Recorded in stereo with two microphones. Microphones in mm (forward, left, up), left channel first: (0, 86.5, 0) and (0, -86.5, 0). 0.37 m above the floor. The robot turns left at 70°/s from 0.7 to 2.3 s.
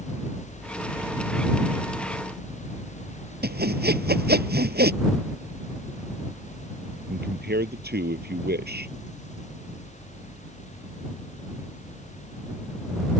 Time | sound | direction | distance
3.4 | sawing | 75° right (ahead or behind) | ?
7.1 | a man speaking | 75° right (ahead or behind) | ?